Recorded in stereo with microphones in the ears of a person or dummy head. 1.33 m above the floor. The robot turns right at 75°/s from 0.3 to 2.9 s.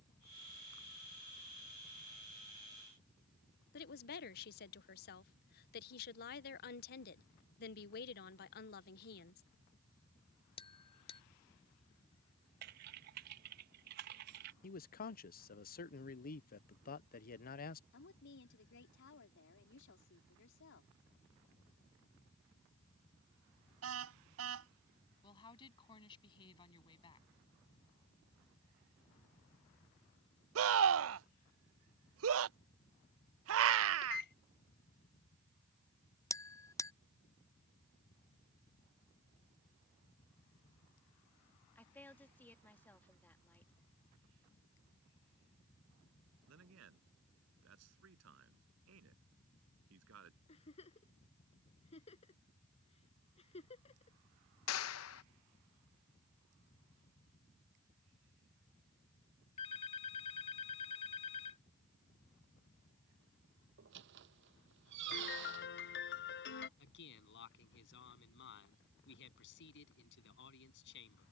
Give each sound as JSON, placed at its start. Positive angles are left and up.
{"t": 3.7, "sound": "a woman speaking", "side_deg": 55}
{"t": 10.6, "sound": "a bell", "side_deg": 25}
{"t": 12.6, "sound": "typing on a keyboard", "side_deg": -55}
{"t": 14.6, "sound": "a man speaking", "side_deg": 45}
{"t": 17.9, "sound": "a woman speaking", "side_deg": 60}
{"t": 23.8, "sound": "a car horn", "side_deg": -85}
{"t": 25.2, "sound": "a woman speaking", "side_deg": 30}
{"t": 30.6, "sound": "a scream", "side_deg": -90}
{"t": 34.0, "sound": "a microwave", "side_deg": 55}
{"t": 36.3, "sound": "a bell", "side_deg": 15}
{"t": 41.8, "sound": "a woman speaking", "side_deg": 10}
{"t": 46.5, "sound": "a man speaking", "side_deg": -70}
{"t": 50.5, "sound": "a giggle", "side_deg": 35}
{"t": 54.7, "sound": "a clap", "side_deg": 85}
{"t": 59.6, "sound": "a phone ringing", "side_deg": 35}
{"t": 63.8, "sound": "a squeak", "side_deg": -75}
{"t": 65.1, "sound": "a piano", "side_deg": 65}
{"t": 66.8, "sound": "a man speaking", "side_deg": 65}